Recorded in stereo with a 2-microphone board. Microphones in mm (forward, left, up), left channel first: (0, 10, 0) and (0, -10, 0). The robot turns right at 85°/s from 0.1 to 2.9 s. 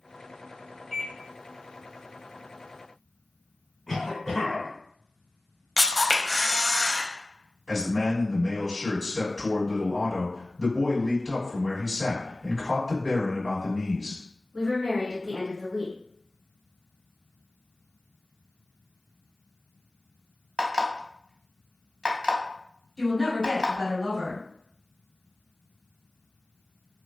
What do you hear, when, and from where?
0.9 s a microwave: 10° right (ahead or behind), 1.5 m; by 1.1 s 5° left (ahead or behind), 1.5 m
3.9 s a cough: 30° left (ahead or behind), 1.2 m
5.8 s a camera shutter: 15° left (ahead or behind), 0.6 m
7.7 s a man speaking: centre (ahead or behind), 2.0 m
14.5 s a woman speaking: 20° left (ahead or behind), 1.8 m
20.6 s an alarm clock: 45° right (ahead or behind), 0.6 m
23.0 s a woman speaking: 5° right (ahead or behind), 2.0 m